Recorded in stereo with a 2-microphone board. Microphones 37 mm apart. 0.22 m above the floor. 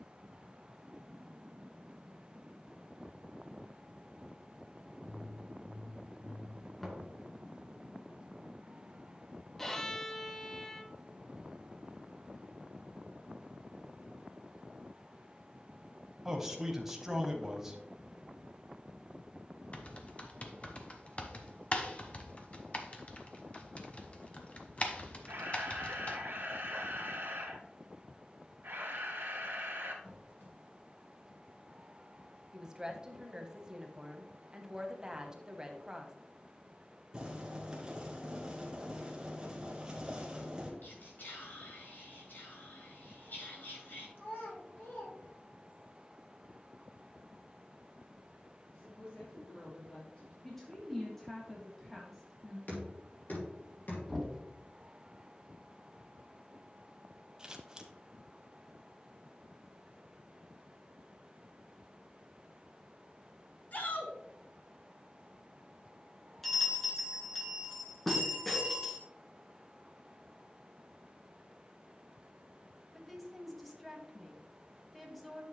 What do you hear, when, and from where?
5.0 s a whoosh: 5° left (ahead or behind), 1.0 m
6.8 s knocking: 5° left (ahead or behind), 1.8 m
9.6 s a violin: 15° left (ahead or behind), 0.7 m
16.2 s a man speaking: 10° right (ahead or behind), 1.0 m
19.7 s typing on a keyboard: 40° left (ahead or behind), 1.1 m
25.3 s a camera shutter: 75° right (ahead or behind), 1.8 m
30.0 s a squeak: 75° left (ahead or behind), 3 m
32.5 s a woman speaking: 20° right (ahead or behind), 1.1 m
37.1 s boiling: 20° right (ahead or behind), 1.8 m
40.8 s whispering: 60° left (ahead or behind), 4 m
44.2 s a child speaking: 70° left (ahead or behind), 3.5 m
48.7 s a woman speaking: 70° left (ahead or behind), 4 m
50.4 s a woman speaking: 10° left (ahead or behind), 1.5 m
52.7 s knocking: 55° left (ahead or behind), 3 m
54.1 s knocking: 15° left (ahead or behind), 1.9 m
57.4 s scissors: 20° right (ahead or behind), 0.9 m
63.7 s a shout: 50° left (ahead or behind), 2 m
66.4 s a bell: 5° left (ahead or behind), 2.0 m
72.9 s a woman speaking: 5° left (ahead or behind), 1.4 m